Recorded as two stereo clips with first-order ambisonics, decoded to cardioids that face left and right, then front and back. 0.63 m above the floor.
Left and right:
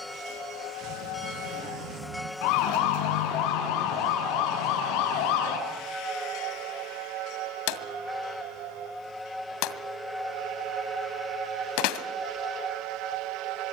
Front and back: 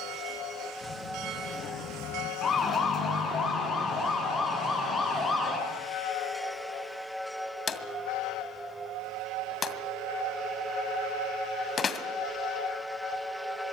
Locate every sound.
0.8 s a child speaking: 60° right, 3 m
2.4 s a siren: 70° left, 6.5 m; by 5.6 s 85° left, 7 m
7.7 s a drawer: 70° left, 2.0 m